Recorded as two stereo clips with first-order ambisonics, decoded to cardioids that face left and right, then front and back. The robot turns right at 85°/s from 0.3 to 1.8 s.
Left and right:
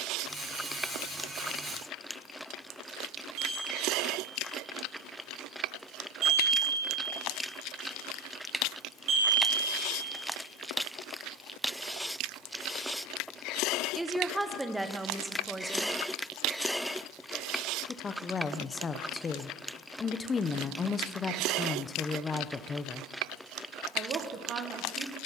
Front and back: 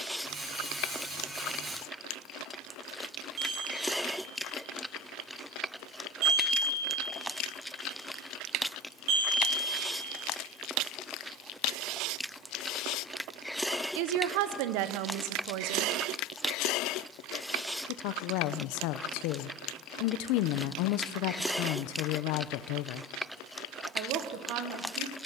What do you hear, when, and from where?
3.4 s a chime: 140° right, 8 m
13.9 s a woman speaking: 175° right, 0.8 m
17.9 s a woman speaking: 15° left, 0.6 m
23.9 s a woman speaking: 145° right, 1.4 m